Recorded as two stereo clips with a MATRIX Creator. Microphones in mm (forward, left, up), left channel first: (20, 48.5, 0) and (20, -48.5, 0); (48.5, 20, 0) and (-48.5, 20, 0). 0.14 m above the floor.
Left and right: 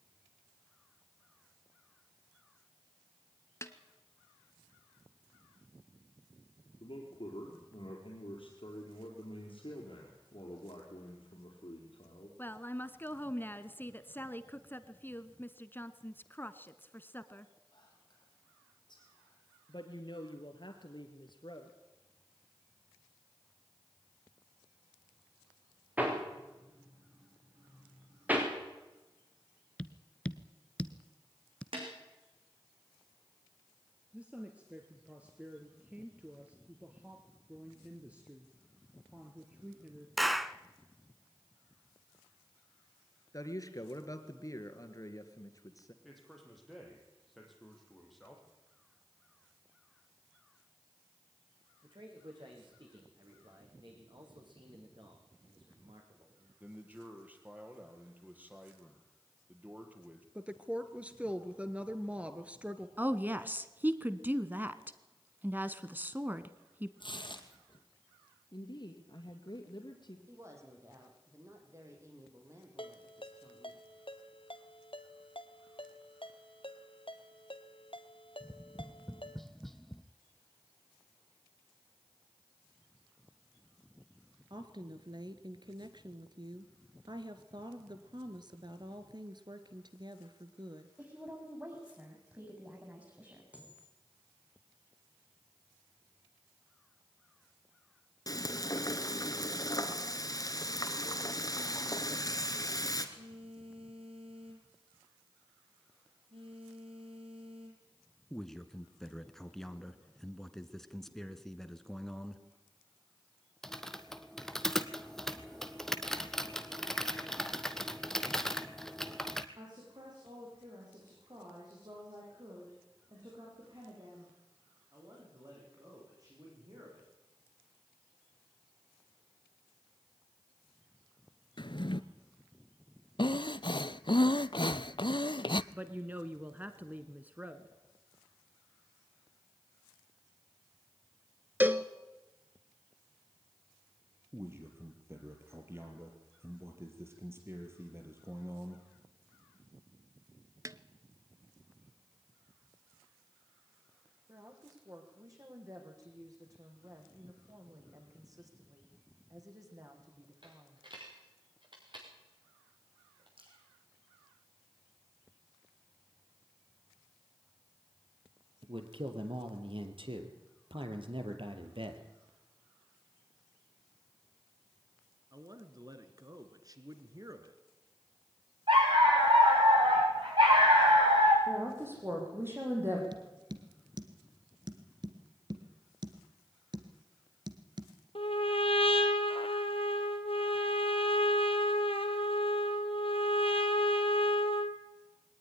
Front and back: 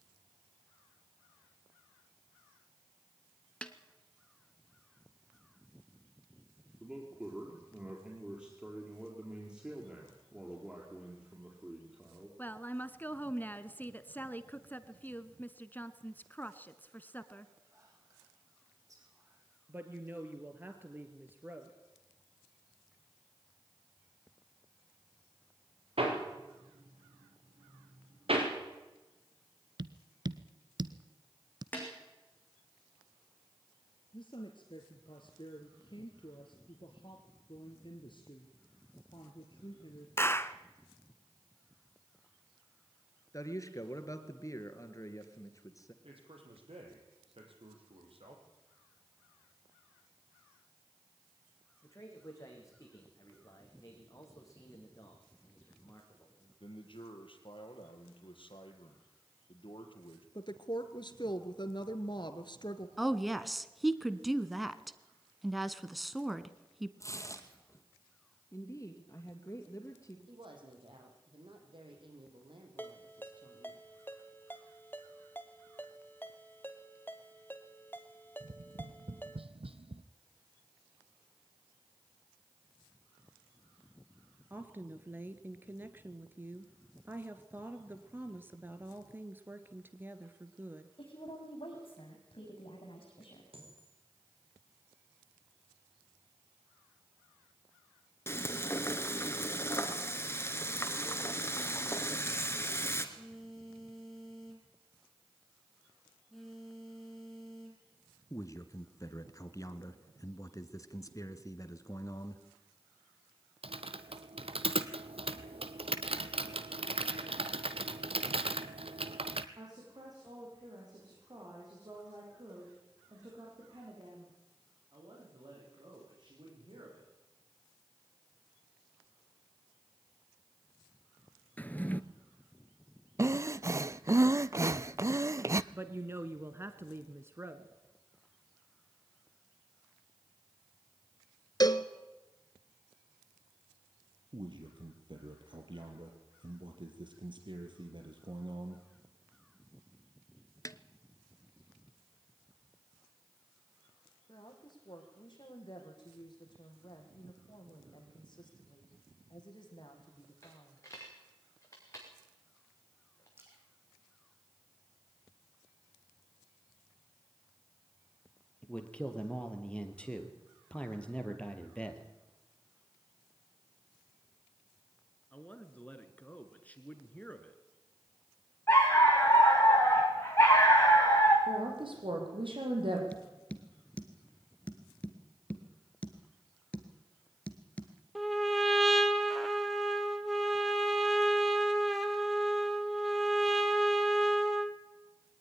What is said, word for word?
The boat quivered, and we were starting to let the mainsail down, while the black wind from the free tile. Well, I must go home now to see that Sally cooks up a few of Mister Johnson's crotchets for supper. But you know you will have to leave Miss Road. This unexpected prosperity came to us through the hop-growing industry, upon which we entered. Daryushka, what about the beer, Andrei Yefimych would say? It's Christmas Day, said Scrooge to himself. The trait of which I am speaking, I replied, may be also seen in the dog, and is remarkable. Then the jurors filed out into a side room, the door to which... But the court was filled with another mob of struggle. Oh, yes, he could do that. And as for the sword, he... Indeed, I had great liberty. He was, no doubt, but not very amiable man for what it was told me. Often of late, in connection with you, I have thought of the promise about all things working together for good. If you would only wait, sir, pleaded the agonized Fisher. Who is your confederate out yonder, and what is this conspiracy that is going on? As well as I could, and took up the pen again. I wanted to let it go, but she wouldn't hear of it. But you know you will have to leave Miss Road. Who is your confederate out yonder, and what is this conspiracy that is going on? Throughout this work, we shall endeavor to use the term rent uniformly and consistently, as it is now to be defined. It would kill them all in the end, too. Pyrans never died in bed. I wanted to let it go, but she wouldn't hear of it. Throughout this work, we shall endeavor...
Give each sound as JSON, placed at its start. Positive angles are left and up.
{"t": 3.6, "sound": "a snare drum", "azimuth_deg": 70, "distance_m": 1.3}
{"t": 6.8, "sound": "a man speaking", "azimuth_deg": 100, "distance_m": 4.5}
{"t": 12.4, "sound": "a woman speaking", "azimuth_deg": 50, "distance_m": 1.1}
{"t": 17.7, "sound": "whispering", "azimuth_deg": 125, "distance_m": 7.0}
{"t": 19.7, "sound": "a woman speaking", "azimuth_deg": 115, "distance_m": 2.0}
{"t": 26.0, "sound": "hammering", "azimuth_deg": -165, "distance_m": 6.5}
{"t": 29.8, "sound": "tapping", "azimuth_deg": 165, "distance_m": 1.1}
{"t": 31.7, "sound": "a snare drum", "azimuth_deg": -70, "distance_m": 7.0}
{"t": 34.1, "sound": "a woman speaking", "azimuth_deg": -15, "distance_m": 2.5}
{"t": 40.2, "sound": "a clap", "azimuth_deg": 0, "distance_m": 0.9}
{"t": 43.3, "sound": "a man speaking", "azimuth_deg": 45, "distance_m": 2.5}
{"t": 46.0, "sound": "a man speaking", "azimuth_deg": 180, "distance_m": 6.0}
{"t": 51.8, "sound": "a man speaking", "azimuth_deg": -55, "distance_m": 7.0}
{"t": 56.6, "sound": "a man speaking", "azimuth_deg": -20, "distance_m": 3.5}
{"t": 60.4, "sound": "a woman speaking", "azimuth_deg": -15, "distance_m": 1.8}
{"t": 63.0, "sound": "a woman speaking", "azimuth_deg": -90, "distance_m": 1.0}
{"t": 67.0, "sound": "tearing paper", "azimuth_deg": 60, "distance_m": 2.5}
{"t": 68.5, "sound": "a woman speaking", "azimuth_deg": 55, "distance_m": 2.5}
{"t": 70.3, "sound": "a woman speaking", "azimuth_deg": -150, "distance_m": 6.0}
{"t": 72.8, "sound": "a ringtone", "azimuth_deg": 70, "distance_m": 1.4}
{"t": 78.4, "sound": "tapping", "azimuth_deg": 175, "distance_m": 1.0}
{"t": 84.5, "sound": "a woman speaking", "azimuth_deg": -115, "distance_m": 1.8}
{"t": 91.0, "sound": "a woman speaking", "azimuth_deg": -20, "distance_m": 6.5}
{"t": 93.5, "sound": "a dropped coin", "azimuth_deg": -165, "distance_m": 7.0}
{"t": 98.3, "sound": "frying", "azimuth_deg": 55, "distance_m": 2.0}
{"t": 103.2, "sound": "a phone buzzing", "azimuth_deg": -85, "distance_m": 4.5}
{"t": 108.3, "sound": "a man speaking", "azimuth_deg": 5, "distance_m": 1.4}
{"t": 113.6, "sound": "typing on a keyboard", "azimuth_deg": 175, "distance_m": 1.0}
{"t": 119.6, "sound": "a woman speaking", "azimuth_deg": -135, "distance_m": 9.0}
{"t": 124.9, "sound": "a man speaking", "azimuth_deg": -145, "distance_m": 8.5}
{"t": 131.6, "sound": "a drawer", "azimuth_deg": 70, "distance_m": 0.9}
{"t": 133.2, "sound": "breathing", "azimuth_deg": 120, "distance_m": 0.5}
{"t": 135.7, "sound": "a woman speaking", "azimuth_deg": -145, "distance_m": 1.2}
{"t": 141.6, "sound": "a cowbell", "azimuth_deg": -25, "distance_m": 1.1}
{"t": 144.3, "sound": "a man speaking", "azimuth_deg": -150, "distance_m": 3.0}
{"t": 150.7, "sound": "a snare drum", "azimuth_deg": -45, "distance_m": 0.7}
{"t": 154.3, "sound": "a woman speaking", "azimuth_deg": -40, "distance_m": 6.5}
{"t": 160.4, "sound": "a dropped coin", "azimuth_deg": -55, "distance_m": 6.0}
{"t": 163.4, "sound": "a splash", "azimuth_deg": -115, "distance_m": 5.0}
{"t": 168.6, "sound": "a man speaking", "azimuth_deg": -75, "distance_m": 3.0}
{"t": 175.3, "sound": "a man speaking", "azimuth_deg": -65, "distance_m": 2.0}
{"t": 178.7, "sound": "a dog barking", "azimuth_deg": -65, "distance_m": 7.5}
{"t": 181.5, "sound": "a woman speaking", "azimuth_deg": -155, "distance_m": 6.0}
{"t": 183.1, "sound": "tapping", "azimuth_deg": -70, "distance_m": 1.9}
{"t": 188.2, "sound": "a trumpet", "azimuth_deg": 90, "distance_m": 1.5}